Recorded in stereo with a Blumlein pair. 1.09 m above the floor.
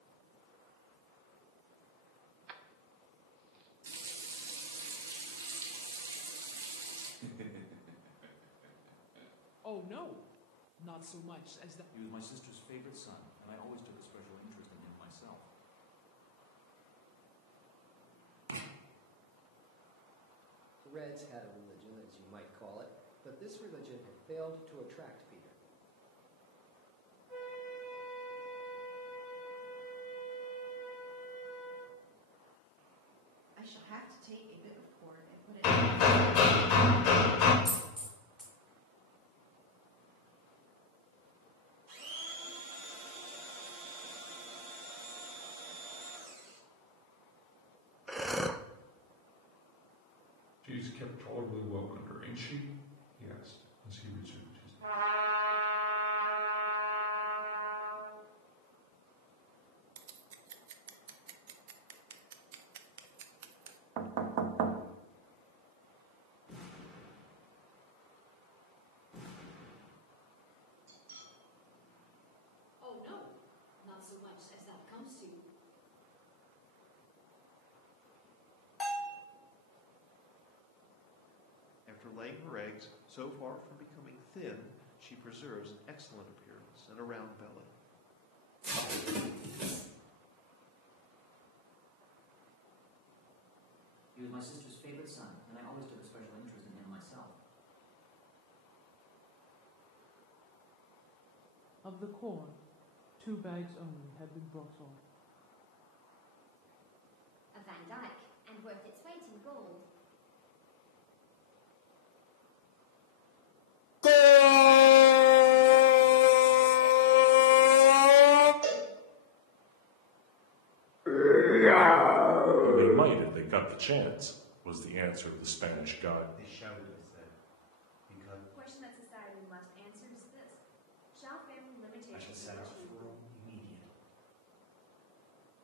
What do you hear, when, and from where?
2.5 s keys jangling: 35° right, 0.7 m; by 3.7 s 30° right, 1.4 m
3.9 s a running tap: 65° right, 1.2 m
7.2 s laughter: 40° right, 1.8 m
9.6 s a woman speaking: 20° left, 0.9 m
11.9 s a man speaking: 60° left, 1.0 m
18.5 s writing: 65° right, 0.9 m
20.9 s a man speaking: 20° right, 1.4 m
27.3 s a flute: 15° right, 3 m
33.6 s a woman speaking: 45° right, 1.3 m
35.6 s hammering: 35° left, 1.5 m
37.6 s a dropped coin: straight ahead, 3 m
41.9 s a blender: 35° right, 1.7 m
48.1 s breathing: 10° right, 0.5 m
50.6 s a man speaking: 5° left, 2.5 m
54.8 s a trumpet: 65° right, 1.2 m
60.0 s scissors: 55° right, 0.5 m
64.0 s knocking: 45° right, 0.8 m
66.5 s an explosion: straight ahead, 1.5 m
70.9 s cutlery clinking: 65° right, 1.1 m
72.8 s a woman speaking: straight ahead, 3 m
78.8 s a bell: straight ahead, 1.8 m
81.9 s a man speaking: 20° left, 1.1 m
88.6 s tape being pulled: 25° right, 2 m
94.2 s a man speaking: 15° right, 3 m
101.8 s a woman speaking: straight ahead, 0.6 m
107.5 s a woman speaking: 15° right, 2.5 m
114.0 s a shout: 55° left, 0.6 m
118.6 s a cowbell: 50° right, 2 m
121.1 s a scream: 10° left, 0.7 m
122.6 s a man speaking: 60° right, 0.8 m
126.4 s a man speaking: 5° left, 3 m
128.5 s a woman speaking: 5° left, 2 m
132.1 s a man speaking: 30° right, 2.5 m